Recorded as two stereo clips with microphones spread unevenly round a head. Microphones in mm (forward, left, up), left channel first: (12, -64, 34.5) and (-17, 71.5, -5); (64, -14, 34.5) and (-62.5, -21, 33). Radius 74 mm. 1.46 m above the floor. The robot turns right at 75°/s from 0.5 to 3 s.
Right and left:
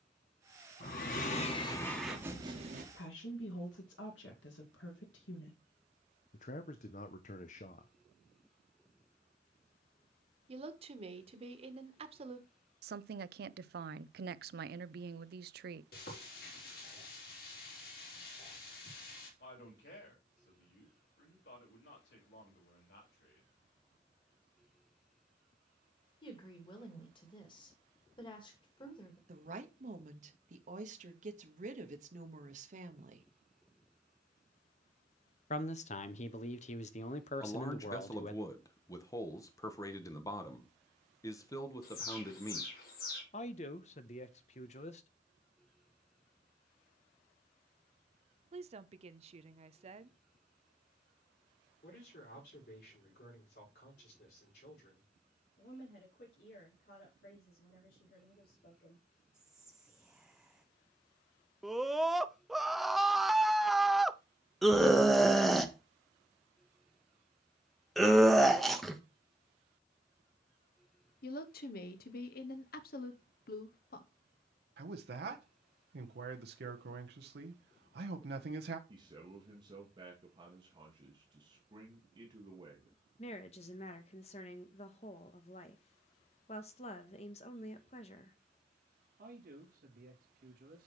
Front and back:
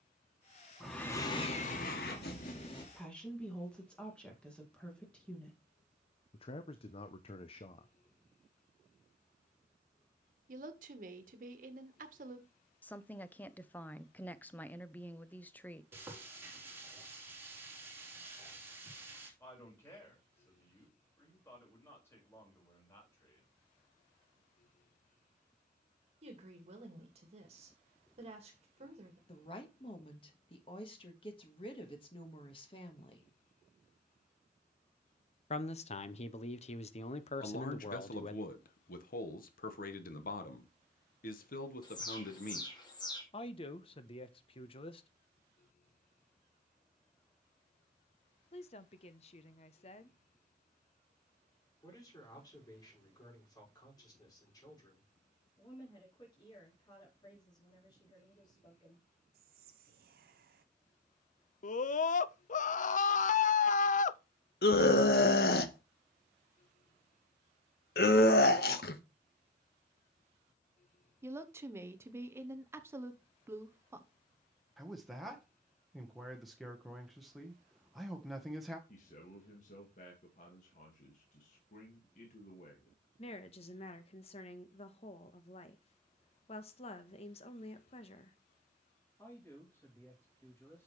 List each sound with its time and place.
0.8 s breathing: 90° right, 1.7 m; by 2.8 s 65° left, 1.7 m
2.9 s a woman speaking: 85° right, 2 m; by 5.6 s 80° right, 2 m
6.3 s a man speaking: 45° right, 0.6 m
10.5 s a woman speaking: 150° left, 1.2 m
12.8 s a woman speaking: 80° left, 0.6 m
15.9 s frying: 105° right, 3.5 m
19.4 s a man speaking: 70° right, 5 m
26.2 s a woman speaking: 135° right, 1.9 m
29.3 s a woman speaking: 60° left, 1.4 m
35.5 s a man speaking: 30° right, 0.8 m
37.4 s a man speaking: 10° right, 1.2 m
41.8 s an alarm: 55° right, 2.5 m
43.3 s a man speaking: 45° right, 0.9 m
48.5 s a woman speaking: 50° left, 0.7 m
51.8 s a man speaking: 60° right, 5.5 m
55.6 s a woman speaking: 55° right, 4 m
59.3 s whispering: 170° right, 0.5 m
61.6 s a scream: 20° left, 0.5 m
64.6 s a scream: 5° left, 1.2 m
71.2 s a woman speaking: 105° right, 0.8 m
74.8 s a man speaking: 95° left, 1.1 m
78.9 s a man speaking: 40° left, 1.8 m
83.2 s a woman speaking: 40° right, 1.1 m
89.2 s a man speaking: 75° left, 3 m